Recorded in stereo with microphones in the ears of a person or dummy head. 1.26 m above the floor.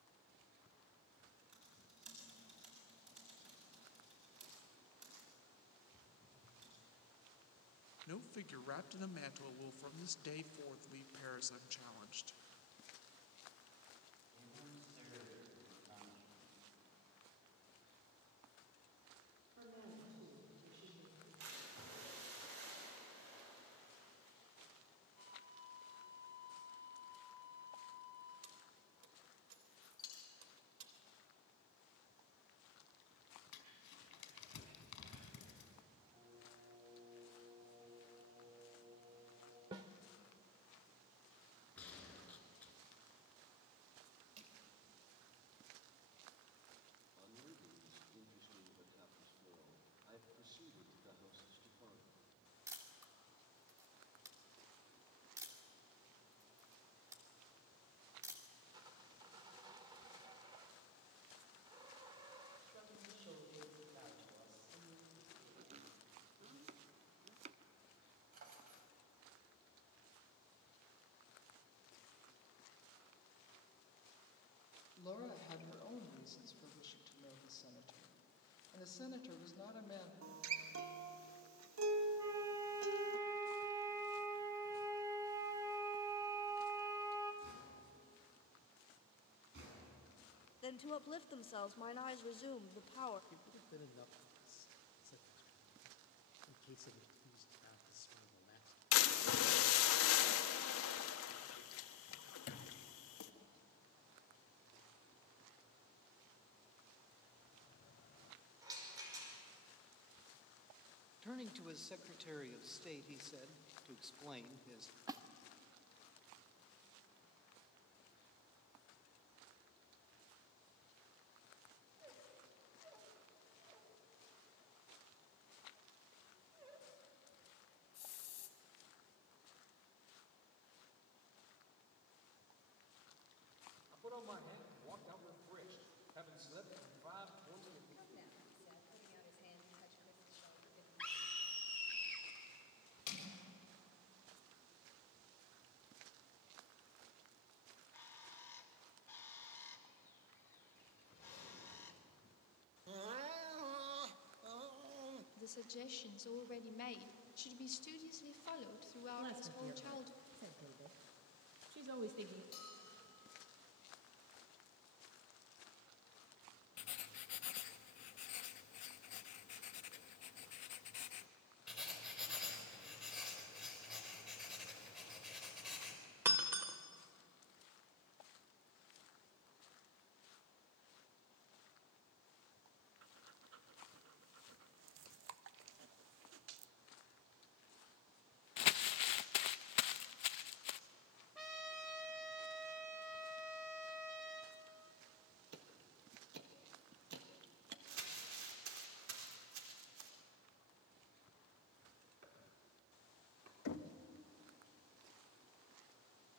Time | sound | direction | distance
1.5 | typing on a keyboard | 35° right (ahead or behind) | 6.5 m
5.9 | footsteps | 10° left (ahead or behind) | 5 m
8.1 | a woman speaking | 85° left | 1.0 m
14.3 | a man speaking | 35° right (ahead or behind) | 8 m
19.6 | a woman speaking | 65° right (ahead or behind) | 4.5 m
21.4 | a splash | 70° right (ahead or behind) | 8.5 m
25.2 | a flute | 70° right (ahead or behind) | 9.5 m
28.4 | keys jangling | 80° right | 3 m
30.0 | a dropped coin | 25° left (ahead or behind) | 4.5 m
33.5 | crumpling | 65° left (ahead or behind) | 4.5 m
36.1 | singing | 30° right (ahead or behind) | 8 m
39.7 | a snare drum | 20° right (ahead or behind) | 1.1 m
41.8 | a gunshot | 10° left (ahead or behind) | 3 m
44.4 | crushing | 40° right (ahead or behind) | 3 m
47.2 | a man speaking | 25° right (ahead or behind) | 2.5 m
52.7 | a camera shutter | 15° right (ahead or behind) | 3 m
58.7 | sawing | 20° right (ahead or behind) | 1.3 m
62.7 | a woman speaking | 45° right (ahead or behind) | 6.5 m
65.6 | chopping | 35° right (ahead or behind) | 0.7 m
68.3 | a drawer | 45° right (ahead or behind) | 3 m
75.0 | a woman speaking | 20° left (ahead or behind) | 2.5 m
80.2 | a guitar | 80° right | 1.6 m
82.2 | a flute | 15° right (ahead or behind) | 1.3 m
87.4 | knocking | 60° right (ahead or behind) | 7.5 m
90.6 | a woman speaking | 30° left (ahead or behind) | 0.6 m
93.3 | a man speaking | 50° left (ahead or behind) | 1.0 m
98.9 | a splash | 80° left | 1.7 m
102.5 | a sliding door | 45° left (ahead or behind) | 1.4 m
108.6 | a rattle | 20° right (ahead or behind) | 5.5 m
111.2 | a man speaking | 5° right (ahead or behind) | 1.2 m
115.1 | a splash | 20° right (ahead or behind) | 1.1 m
121.9 | a squeak | 20° right (ahead or behind) | 4 m
127.9 | a hiss | 40° left (ahead or behind) | 3 m
133.9 | a man speaking | 25° right (ahead or behind) | 3.5 m
137.9 | a woman speaking | 45° left (ahead or behind) | 5 m
141.0 | a scream | 5° left (ahead or behind) | 3 m
143.1 | crushing | 50° left (ahead or behind) | 6 m
147.7 | a bird | 15° left (ahead or behind) | 1.8 m
150.9 | a whoosh | 45° left (ahead or behind) | 6 m
152.9 | crying | 35° right (ahead or behind) | 0.5 m
155.4 | a woman speaking | 50° left (ahead or behind) | 1.7 m
159.2 | a woman speaking | 60° right (ahead or behind) | 1.1 m
162.5 | a bell | 30° left (ahead or behind) | 9 m
166.8 | writing | 40° left (ahead or behind) | 0.8 m
171.7 | writing | 5° right (ahead or behind) | 4.5 m
176.2 | breaking glass | 10° right (ahead or behind) | 1.2 m
183.0 | breathing | 65° right (ahead or behind) | 0.6 m
188.6 | crumpling | 30° left (ahead or behind) | 0.5 m
191.3 | a trumpet | 5° right (ahead or behind) | 3.5 m
195.5 | ticking | 55° right (ahead or behind) | 1.3 m
197.9 | crumpling | 75° right (ahead or behind) | 4.5 m
202.2 | chopping | 50° right (ahead or behind) | 4.5 m
203.7 | knocking | 70° left (ahead or behind) | 1.1 m